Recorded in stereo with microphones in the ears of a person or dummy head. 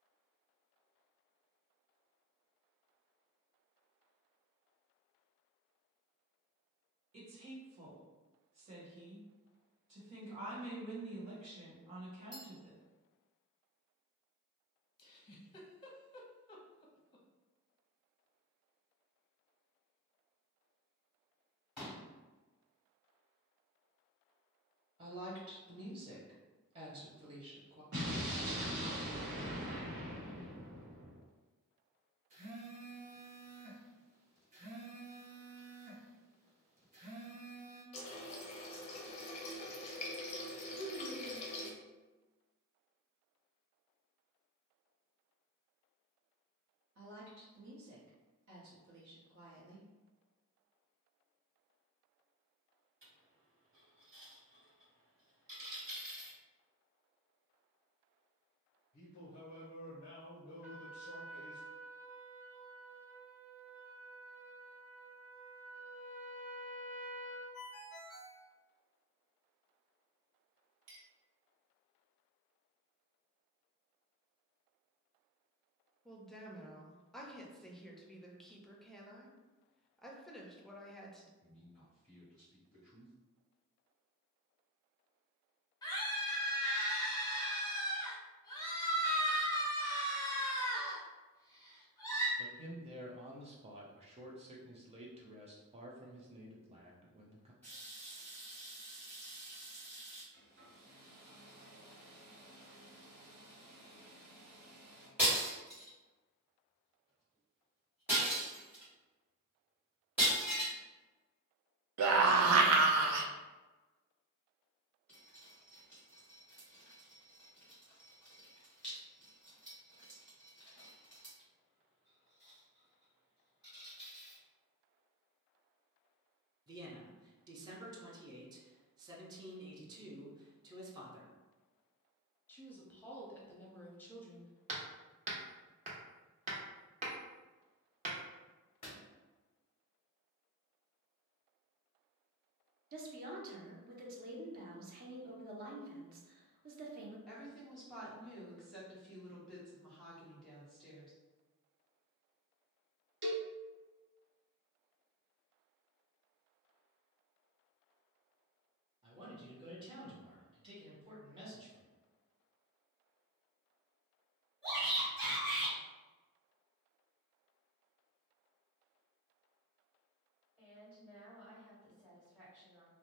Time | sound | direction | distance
7.1 | a woman speaking | 35° right (ahead or behind) | 1.1 m
12.3 | a bell | 25° right (ahead or behind) | 0.5 m
15.0 | a giggle | 30° left (ahead or behind) | 0.6 m
21.8 | a pop | centre (ahead or behind) | 1.6 m
25.0 | a woman speaking | 30° right (ahead or behind) | 1.0 m
27.9 | an explosion | 50° right (ahead or behind) | 1.0 m
32.3 | a phone buzzing | 40° right (ahead or behind) | 0.7 m
37.9 | a running tap | 35° left (ahead or behind) | 0.5 m
40.7 | a child speaking | 40° left (ahead or behind) | 0.8 m
47.0 | a woman speaking | 70° right (ahead or behind) | 0.8 m
53.0 | a dropped coin | 45° right (ahead or behind) | 1.6 m
58.9 | a man speaking | 50° left (ahead or behind) | 0.6 m
60.6 | a trumpet | 5° right (ahead or behind) | 0.6 m
67.5 | a ringtone | 60° left (ahead or behind) | 0.8 m
70.9 | a clink | 65° right (ahead or behind) | 0.9 m
76.0 | a woman speaking | centre (ahead or behind) | 0.6 m
81.4 | a man speaking | centre (ahead or behind) | 1.4 m
85.8 | a scream | 25° left (ahead or behind) | 0.9 m
92.4 | a man speaking | 30° right (ahead or behind) | 0.5 m
97.6 | a running tap | 10° left (ahead or behind) | 1.2 m
100.3 | a hair dryer | 50° right (ahead or behind) | 1.6 m
105.2 | breaking glass | 5° right (ahead or behind) | 1.5 m
112.0 | a scream | 75° right (ahead or behind) | 0.5 m
115.1 | dripping | 10° left (ahead or behind) | 1.2 m
121.4 | a dropped coin | 20° right (ahead or behind) | 0.6 m
126.7 | a man speaking | 20° right (ahead or behind) | 0.7 m
132.5 | a woman speaking | 10° left (ahead or behind) | 0.6 m
134.7 | hammering | 40° right (ahead or behind) | 0.8 m
138.8 | a door slam | 45° left (ahead or behind) | 1.0 m
142.9 | a woman speaking | 55° right (ahead or behind) | 0.8 m
147.3 | a woman speaking | 5° left (ahead or behind) | 1.1 m
153.2 | a cowbell | 60° right (ahead or behind) | 0.9 m
159.0 | a man speaking | 25° right (ahead or behind) | 1.4 m
164.6 | a shout | 5° right (ahead or behind) | 1.6 m
170.6 | a woman speaking | 10° right (ahead or behind) | 1.5 m